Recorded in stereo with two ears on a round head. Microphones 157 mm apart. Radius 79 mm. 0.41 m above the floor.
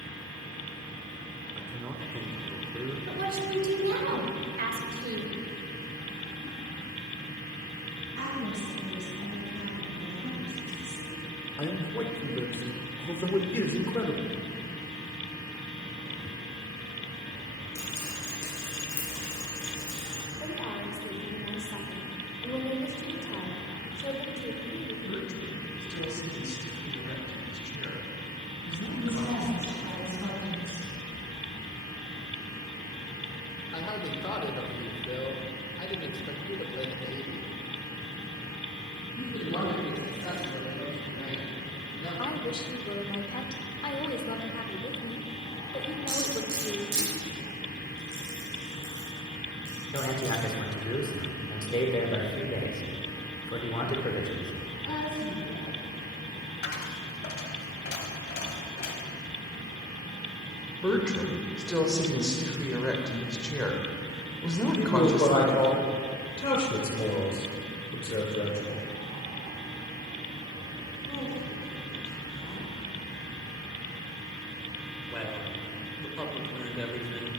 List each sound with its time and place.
1.6 s a man speaking: 15° right (ahead or behind), 0.9 m
3.1 s a woman speaking: 50° right (ahead or behind), 1.5 m
8.2 s a woman speaking: 65° right (ahead or behind), 4 m
11.6 s a man speaking: 15° left (ahead or behind), 1.0 m
17.8 s dripping: 15° left (ahead or behind), 3 m
20.4 s a woman speaking: 20° left (ahead or behind), 1.5 m
25.0 s a woman speaking: 60° left (ahead or behind), 2 m
28.9 s a woman speaking: 15° right (ahead or behind), 4 m
33.7 s a man speaking: 25° left (ahead or behind), 1.1 m
39.2 s a man speaking: 25° left (ahead or behind), 3.5 m
42.2 s a woman speaking: 25° left (ahead or behind), 0.8 m
46.1 s cutlery clinking: 70° right (ahead or behind), 4.5 m
49.9 s a man speaking: 25° left (ahead or behind), 1.1 m
54.9 s a woman speaking: 30° left (ahead or behind), 3 m
56.6 s a dropped coin: 55° left (ahead or behind), 1.2 m
60.8 s a woman speaking: 5° left (ahead or behind), 1.1 m
64.7 s a man speaking: 30° left (ahead or behind), 1.1 m
71.1 s a woman speaking: 15° left (ahead or behind), 4.5 m
75.1 s a man speaking: 5° left (ahead or behind), 1.6 m